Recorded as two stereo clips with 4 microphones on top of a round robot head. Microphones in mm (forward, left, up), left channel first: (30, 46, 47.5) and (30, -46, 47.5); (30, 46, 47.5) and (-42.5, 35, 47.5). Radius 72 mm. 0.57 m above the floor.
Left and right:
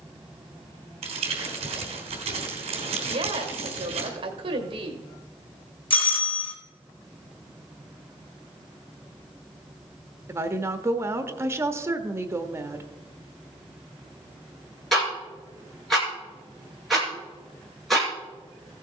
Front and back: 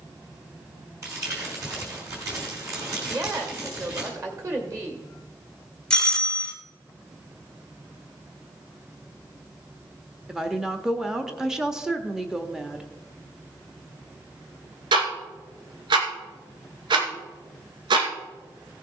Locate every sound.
1.0 s crumpling: 115° right, 2.5 m
3.1 s a woman speaking: 115° right, 1.9 m
5.9 s a doorbell: 90° left, 3.5 m
10.3 s a woman speaking: 95° right, 1.0 m
14.9 s ticking: straight behind, 1.9 m